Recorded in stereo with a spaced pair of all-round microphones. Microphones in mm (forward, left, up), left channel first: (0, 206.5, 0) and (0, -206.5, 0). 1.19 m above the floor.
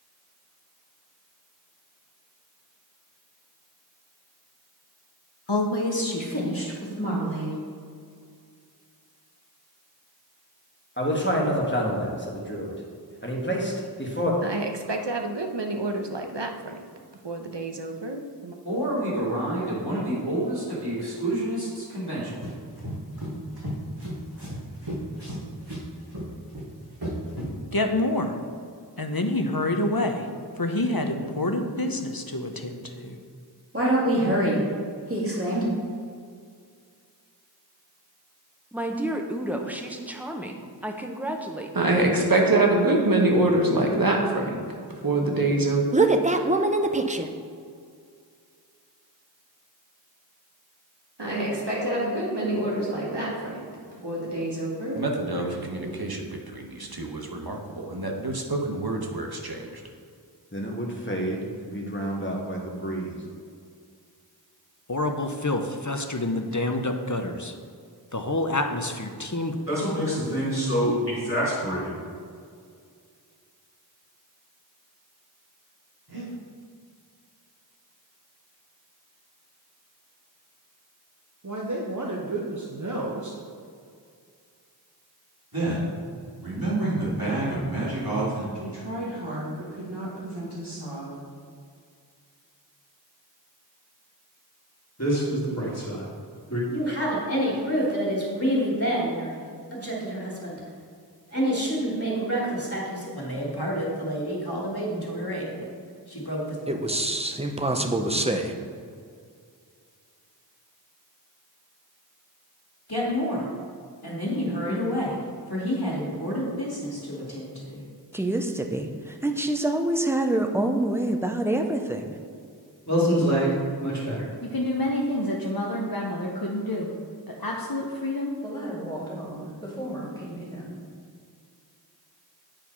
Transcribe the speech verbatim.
Always, she finished with marmalade. I will try another plan then, said the Druid, and he placed before them. I expect to have a good many orders like that, Frank, before the day's over. Or we've arrived at one of the oldest of the exclusionists' convention. Get more. And then he hurried away, for he had important business to attend to. Why don't we hurry? He exclaimed. My dear Udo, she's charming. I congratulate you. I expect to have a good many orders like that, Frank, before the day's over. Look at that woman in the picture. I expect to have a good many orders like that, Frank, before the day's over. The method of communication between these two was remarkable, in that no spoken words were exchanged. Then it would fade and be drowned out by the breeze. Horrible filth festered in the dammed-up gutters. The whole atmosphere teemed... That's what makes the thing so exasperating. Why, they wanted goodness knows. Then, remembering the bag of magic odds, he tried hard but could not prevent a sob. This is the bright side. You haven't any proof that it is really there, objected her husband. And you shouldn't make reckless accusations. When they had parted, the lady called a maiden to her aid. She broke the... It was impossible to say. Get more. And then he hurried away, for he had important business to attend to. She used to be, and she's always had her own way about everything. Wilson's leg, much better. You can do many things that your mother and grandmother couldn't do, but absolute freedom, the latter walked on, the former came here.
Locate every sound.
5.5 s a woman speaking: 75° left (ahead or behind), 0.9 m; by 7.6 s 10° left (ahead or behind), 2 m
11.0 s a man speaking: 25° left (ahead or behind), 1.3 m
14.4 s a woman speaking: 85° right, 0.8 m
18.6 s a man speaking: 65° right (ahead or behind), 3.5 m
22.4 s running footsteps: 50° right (ahead or behind), 3 m; by 27.6 s 65° right (ahead or behind), 5.5 m
27.7 s a woman speaking: 55° left (ahead or behind), 0.7 m
33.7 s a woman speaking: 35° right (ahead or behind), 2.5 m
38.7 s a woman speaking: 5° right (ahead or behind), 0.8 m
41.8 s a woman speaking: 55° right (ahead or behind), 1.3 m
45.9 s a woman speaking: 20° right (ahead or behind), 0.6 m
51.2 s a woman speaking: 80° right, 2.5 m
55.0 s a man speaking: 60° right (ahead or behind), 1.0 m
60.5 s a man speaking: 30° left (ahead or behind), 0.9 m
64.9 s a man speaking: 45° left (ahead or behind), 0.6 m
69.7 s a man speaking: 30° left (ahead or behind), 3 m
76.1 s breathing: 65° right (ahead or behind), 2.5 m
81.4 s a man speaking: 45° right (ahead or behind), 0.8 m
85.5 s a man speaking: 60° right (ahead or behind), 3.5 m
88.5 s a woman speaking: 75° right (ahead or behind), 1.7 m
95.0 s a man speaking: 35° left (ahead or behind), 2 m
96.7 s a woman speaking: 35° left (ahead or behind), 2.5 m
103.2 s a man speaking: 65° left (ahead or behind), 1.8 m
106.7 s a man speaking: 15° right (ahead or behind), 0.7 m
112.9 s a woman speaking: 60° left (ahead or behind), 2 m
118.1 s a woman speaking: 5° right (ahead or behind), 0.6 m
122.9 s a man speaking: 40° left (ahead or behind), 2 m
124.4 s a woman speaking: 60° left (ahead or behind), 0.7 m
128.4 s a woman speaking: 10° left (ahead or behind), 2.5 m